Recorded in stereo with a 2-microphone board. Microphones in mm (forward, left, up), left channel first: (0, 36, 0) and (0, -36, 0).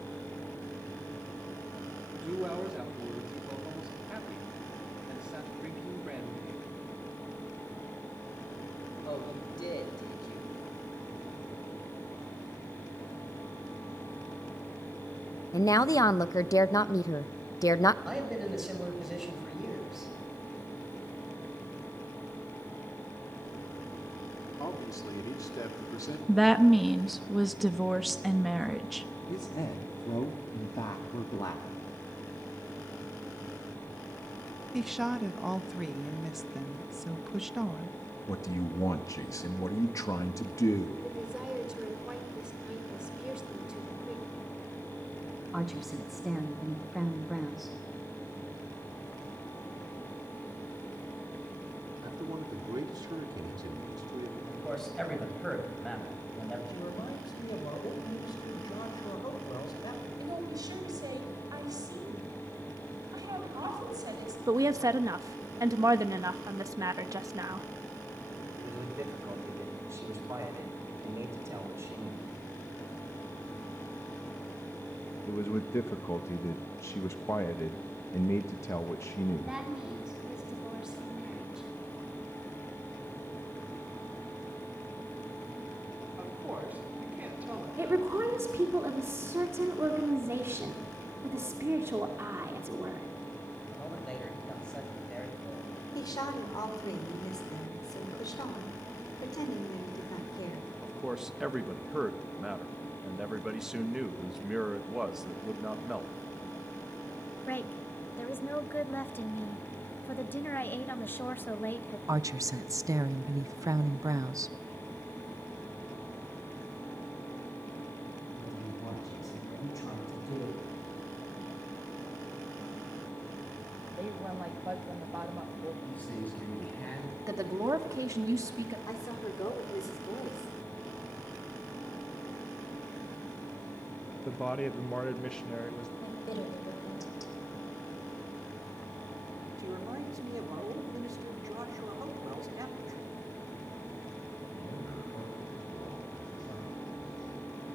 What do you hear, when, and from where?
2.1 s a man speaking: 15° right (ahead or behind), 2 m
9.1 s a man speaking: 80° left, 4 m
15.5 s a woman speaking: 50° left (ahead or behind), 0.6 m
18.1 s a man speaking: 5° right (ahead or behind), 5 m
24.6 s a man speaking: 55° left (ahead or behind), 2.5 m
26.3 s a woman speaking: centre (ahead or behind), 0.9 m
29.3 s a man speaking: 65° left (ahead or behind), 1.5 m
34.7 s a woman speaking: 5° right (ahead or behind), 0.9 m
38.3 s a man speaking: 45° left (ahead or behind), 1.8 m
41.0 s a woman speaking: 10° right (ahead or behind), 3.5 m
45.5 s a woman speaking: 5° right (ahead or behind), 1.4 m
52.0 s a man speaking: 70° right (ahead or behind), 3 m
54.5 s a man speaking: 5° left (ahead or behind), 6 m
56.7 s a man speaking: 70° left (ahead or behind), 3.5 m
60.2 s a woman speaking: 60° right (ahead or behind), 5.5 m
64.5 s a woman speaking: 50° right (ahead or behind), 1.1 m
68.6 s a man speaking: 50° right (ahead or behind), 4 m
75.3 s a man speaking: 40° left (ahead or behind), 0.9 m
79.4 s a woman speaking: 10° right (ahead or behind), 3 m
86.2 s a woman speaking: 25° right (ahead or behind), 3.5 m
87.8 s a woman speaking: 35° right (ahead or behind), 2.5 m
93.7 s a man speaking: 10° left (ahead or behind), 5.5 m
96.0 s a woman speaking: 60° left (ahead or behind), 4 m
100.8 s a man speaking: 10° right (ahead or behind), 1.4 m
107.5 s a woman speaking: 30° left (ahead or behind), 1.0 m
112.1 s a woman speaking: 50° right (ahead or behind), 0.8 m
118.4 s a man speaking: 50° left (ahead or behind), 9 m
124.0 s a woman speaking: 30° right (ahead or behind), 1.4 m
125.8 s a man speaking: 20° left (ahead or behind), 8.5 m
127.3 s a woman speaking: 50° right (ahead or behind), 2.5 m
128.9 s a woman speaking: 55° left (ahead or behind), 3.5 m
134.2 s a man speaking: 10° left (ahead or behind), 0.8 m
136.0 s a woman speaking: 55° left (ahead or behind), 4 m
139.6 s a man speaking: 55° right (ahead or behind), 3 m
144.5 s a man speaking: 75° left (ahead or behind), 6 m